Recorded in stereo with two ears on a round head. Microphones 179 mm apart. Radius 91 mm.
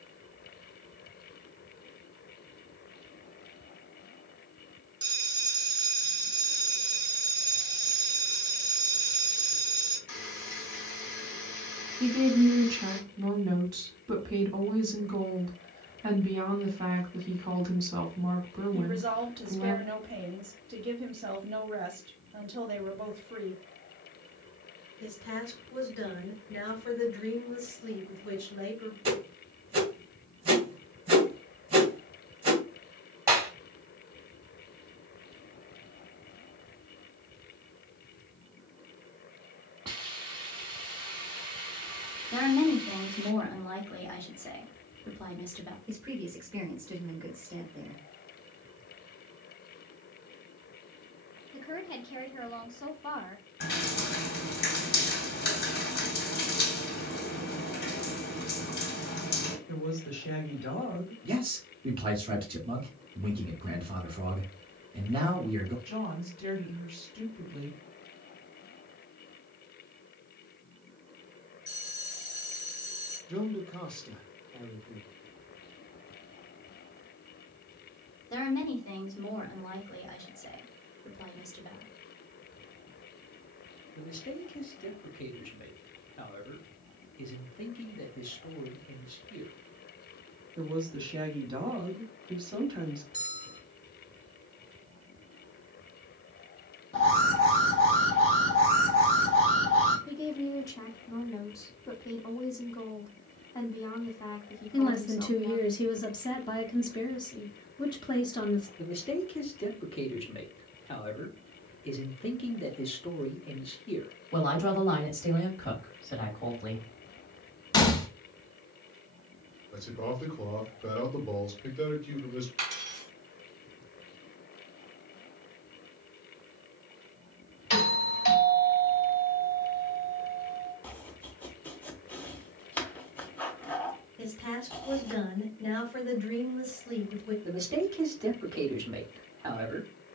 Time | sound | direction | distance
5.0 | a bell | 20° right (ahead or behind) | 1.1 m
10.1 | a buzzer | 60° left (ahead or behind) | 1.6 m
12.0 | a woman speaking | 20° right (ahead or behind) | 1.3 m
18.7 | a woman speaking | 30° right (ahead or behind) | 0.8 m
25.0 | a woman speaking | 60° left (ahead or behind) | 2.0 m
29.1 | a whoosh | 30° right (ahead or behind) | 1.3 m
33.3 | a clap | 10° right (ahead or behind) | 0.9 m
39.9 | a hiss | 25° right (ahead or behind) | 1.2 m
42.3 | a woman speaking | 10° left (ahead or behind) | 1.2 m
45.9 | a woman speaking | 10° right (ahead or behind) | 1.0 m
51.5 | a woman speaking | 20° left (ahead or behind) | 0.7 m
53.6 | dripping | 60° left (ahead or behind) | 1.8 m
59.7 | a woman speaking | 40° left (ahead or behind) | 2 m
61.2 | a man speaking | 25° right (ahead or behind) | 1.4 m
65.8 | a woman speaking | 30° left (ahead or behind) | 2.5 m
71.7 | a bell | 55° left (ahead or behind) | 1.7 m
73.3 | a man speaking | 5° left (ahead or behind) | 0.9 m
78.3 | a woman speaking | 20° left (ahead or behind) | 1.4 m
84.0 | a man speaking | 40° left (ahead or behind) | 1.0 m
90.6 | a woman speaking | 25° right (ahead or behind) | 0.8 m
93.1 | a bell | 45° left (ahead or behind) | 1.9 m
96.9 | an alarm | 30° left (ahead or behind) | 1.2 m
100.1 | a woman speaking | 15° left (ahead or behind) | 0.7 m
104.7 | a woman speaking | 20° left (ahead or behind) | 0.7 m
108.8 | a man speaking | 30° left (ahead or behind) | 0.9 m
114.3 | a woman speaking | 30° left (ahead or behind) | 1.8 m
117.7 | a gunshot | 20° left (ahead or behind) | 0.5 m
119.7 | a man speaking | 15° left (ahead or behind) | 1.4 m
122.6 | cutlery clinking | 35° right (ahead or behind) | 1.2 m
127.7 | a doorbell | 35° left (ahead or behind) | 2.5 m
130.8 | chopping | 10° left (ahead or behind) | 0.5 m
134.2 | a woman speaking | 35° left (ahead or behind) | 2 m
137.4 | a man speaking | 20° right (ahead or behind) | 1.3 m